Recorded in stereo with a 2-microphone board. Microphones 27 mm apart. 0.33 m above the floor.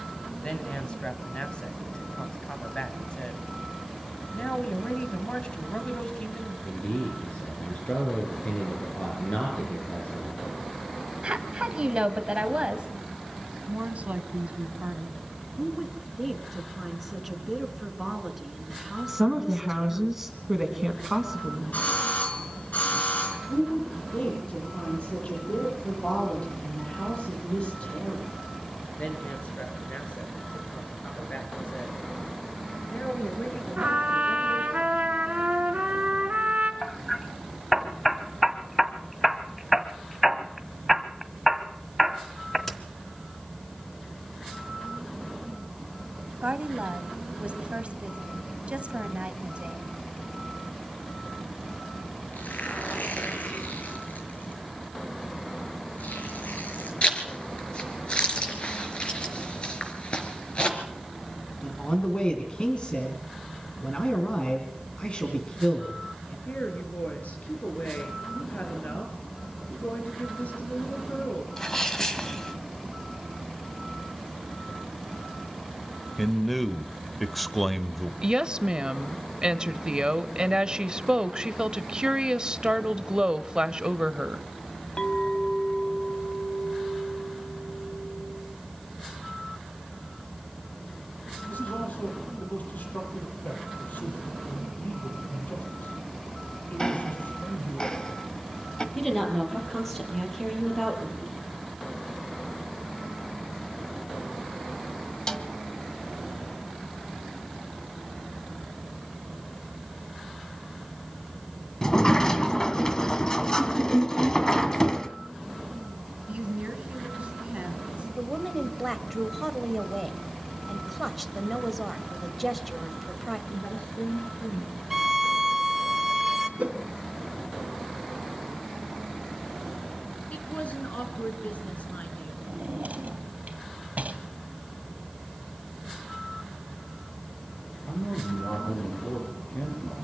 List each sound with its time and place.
0.4 s a man speaking: 40° left (ahead or behind), 2.5 m
6.7 s a man speaking: 55° left (ahead or behind), 4.5 m
11.2 s a woman speaking: 35° right (ahead or behind), 1.5 m
13.7 s a woman speaking: 65° right (ahead or behind), 2 m
15.6 s a woman speaking: 5° right (ahead or behind), 4 m
19.1 s a woman speaking: 15° right (ahead or behind), 3 m
21.7 s a doorbell: 70° left (ahead or behind), 5.5 m
23.5 s a woman speaking: 45° left (ahead or behind), 10 m
29.0 s a man speaking: 60° left (ahead or behind), 6 m
33.8 s a trumpet: 50° right (ahead or behind), 3 m
36.8 s hammering: centre (ahead or behind), 1.6 m
42.7 s a crack: 10° left (ahead or behind), 3 m
46.4 s a woman speaking: 50° right (ahead or behind), 1.8 m
52.3 s tearing paper: 80° left, 6 m
57.0 s a zipper: 40° left (ahead or behind), 4 m
61.6 s a man speaking: 35° left (ahead or behind), 3.5 m
66.5 s a woman speaking: 70° left (ahead or behind), 5 m
71.6 s a sneeze: 20° left (ahead or behind), 1.9 m
76.2 s a man speaking: centre (ahead or behind), 1.0 m
78.2 s a woman speaking: 35° right (ahead or behind), 1.1 m
85.0 s a clink: 45° left (ahead or behind), 1.4 m
91.5 s a man speaking: 80° left, 8.5 m
96.8 s ticking: 25° left (ahead or behind), 1.3 m
99.0 s a woman speaking: 10° left (ahead or behind), 7.5 m
105.3 s a snare drum: 25° left (ahead or behind), 1.6 m
111.8 s a sliding door: 20° left (ahead or behind), 1.5 m
116.3 s a woman speaking: 50° right (ahead or behind), 3 m
118.2 s a woman speaking: 5° left (ahead or behind), 1.8 m
123.5 s a woman speaking: 70° left (ahead or behind), 5 m
124.9 s a violin: 15° right (ahead or behind), 1.2 m
126.6 s a whoosh: 70° right (ahead or behind), 2.5 m
130.3 s a woman speaking: 70° left (ahead or behind), 3.5 m
132.4 s a drawer: 75° right (ahead or behind), 2.5 m
137.8 s a man speaking: 80° left, 8.5 m